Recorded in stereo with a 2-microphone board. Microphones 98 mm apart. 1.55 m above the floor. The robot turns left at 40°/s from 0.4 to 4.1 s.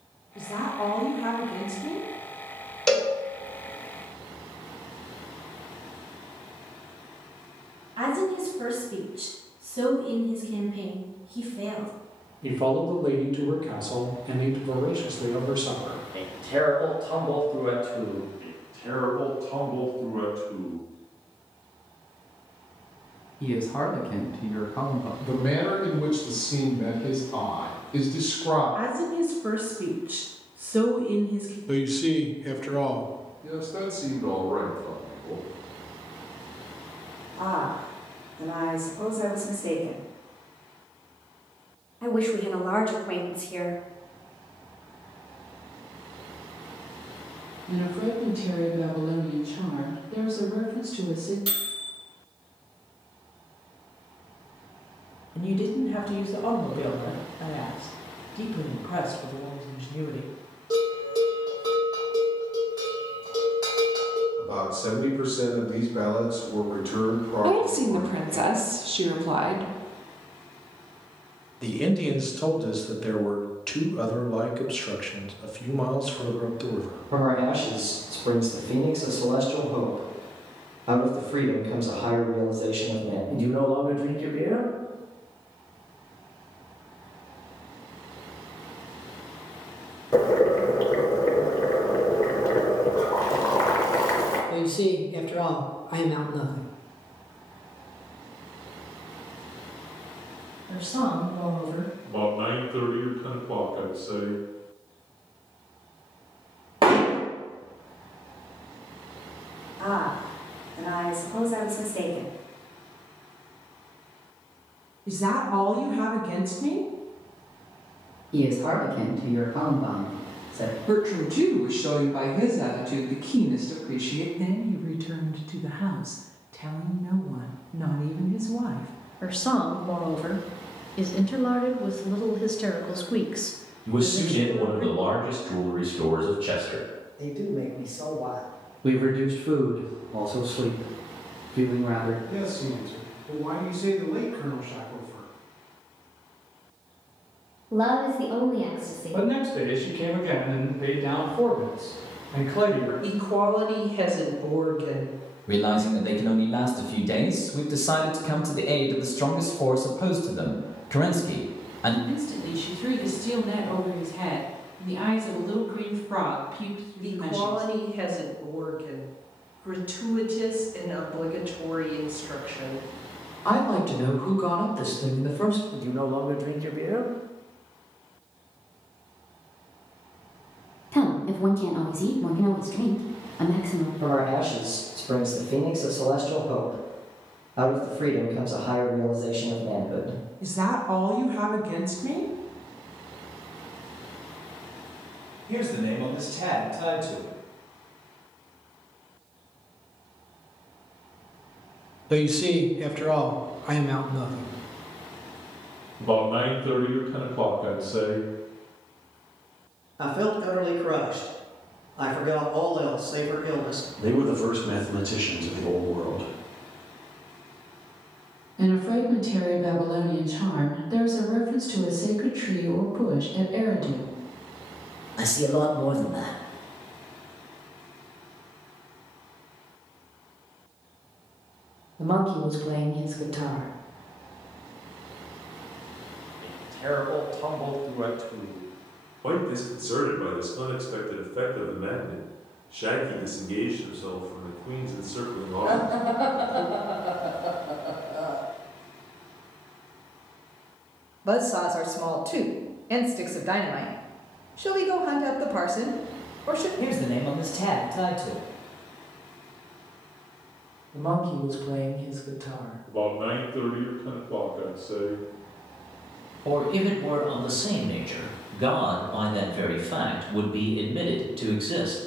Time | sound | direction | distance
0.3 | a woman speaking | 65° left | 0.7 m
2.9 | a cowbell | 5° left (ahead or behind) | 0.5 m
8.0 | a woman speaking | 80° right | 1.5 m
12.4 | a man speaking | 45° right (ahead or behind) | 1.0 m
16.1 | a man speaking | 50° right (ahead or behind) | 1.0 m
18.4 | a man speaking | 35° right (ahead or behind) | 1.7 m
23.4 | a man speaking | 10° left (ahead or behind) | 0.7 m
25.2 | a man speaking | 15° left (ahead or behind) | 1.2 m
28.8 | a woman speaking | 20° right (ahead or behind) | 0.6 m
31.7 | a man speaking | centre (ahead or behind) | 0.5 m
33.4 | a man speaking | 20° right (ahead or behind) | 1.2 m
37.4 | a woman speaking | 55° right (ahead or behind) | 1.7 m
42.0 | a woman speaking | 15° left (ahead or behind) | 0.9 m
47.7 | a woman speaking | 85° right | 1.1 m
51.5 | a microwave | 70° right (ahead or behind) | 1.5 m
55.4 | a woman speaking | 60° left (ahead or behind) | 0.7 m
60.7 | a bell | 45° right (ahead or behind) | 1.4 m
64.4 | a man speaking | 75° right (ahead or behind) | 1.6 m
67.4 | a woman speaking | 70° right (ahead or behind) | 0.6 m
71.6 | a man speaking | 5° left (ahead or behind) | 0.7 m
77.1 | a man speaking | 85° right | 1.3 m
83.3 | a man speaking | 50° right (ahead or behind) | 1.2 m
90.1 | boiling | 35° left (ahead or behind) | 0.6 m
94.5 | a man speaking | 55° left (ahead or behind) | 0.6 m
100.7 | a woman speaking | 70° right (ahead or behind) | 1.2 m
102.0 | a man speaking | 70° right (ahead or behind) | 1.9 m
106.8 | hammering | 65° right (ahead or behind) | 1.1 m
109.8 | a woman speaking | 55° right (ahead or behind) | 1.6 m
115.1 | a woman speaking | 15° right (ahead or behind) | 0.7 m
118.3 | a man speaking | 60° right (ahead or behind) | 1.9 m
120.9 | a woman speaking | 35° right (ahead or behind) | 1.8 m
124.3 | a woman speaking | 25° right (ahead or behind) | 0.5 m
129.2 | a woman speaking | 10° left (ahead or behind) | 0.5 m
133.9 | a man speaking | 65° right (ahead or behind) | 0.9 m
137.2 | a man speaking | 45° right (ahead or behind) | 1.7 m
138.8 | a man speaking | 70° right (ahead or behind) | 0.6 m
142.2 | a man speaking | 35° right (ahead or behind) | 1.6 m
147.7 | a woman speaking | 40° right (ahead or behind) | 0.7 m
149.1 | a man speaking | 35° right (ahead or behind) | 1.5 m
153.0 | a woman speaking | 80° right | 1.0 m
155.5 | a man speaking | 30° left (ahead or behind) | 0.8 m
162.1 | a woman speaking | 30° right (ahead or behind) | 1.1 m
167.0 | a woman speaking | 15° right (ahead or behind) | 1.1 m
173.4 | a woman speaking | 25° left (ahead or behind) | 1.1 m
175.7 | a man speaking | 35° right (ahead or behind) | 0.5 m
180.9 | a woman speaking | 25° left (ahead or behind) | 0.6 m
184.0 | a man speaking | 75° right (ahead or behind) | 1.1 m
190.4 | a woman speaking | 25° right (ahead or behind) | 0.7 m
195.5 | a man speaking | 65° right (ahead or behind) | 1.9 m
202.1 | a man speaking | 5° right (ahead or behind) | 0.6 m
206.0 | a man speaking | 65° right (ahead or behind) | 1.0 m
210.0 | a man speaking | 50° right (ahead or behind) | 1.0 m
214.0 | a man speaking | 60° right (ahead or behind) | 1.2 m
218.6 | a woman speaking | 40° right (ahead or behind) | 1.7 m
225.2 | a man speaking | 35° left (ahead or behind) | 0.9 m
232.0 | a woman speaking | 80° right | 1.0 m
236.4 | a man speaking | 40° right (ahead or behind) | 0.7 m
239.2 | a man speaking | 80° right | 1.4 m
245.6 | laughter | 65° right (ahead or behind) | 1.8 m
251.2 | a woman speaking | 25° right (ahead or behind) | 0.6 m
256.8 | a man speaking | 45° left (ahead or behind) | 0.8 m
260.9 | a woman speaking | 25° right (ahead or behind) | 1.3 m
262.9 | a man speaking | 50° right (ahead or behind) | 1.6 m
266.4 | a man speaking | 70° right (ahead or behind) | 1.1 m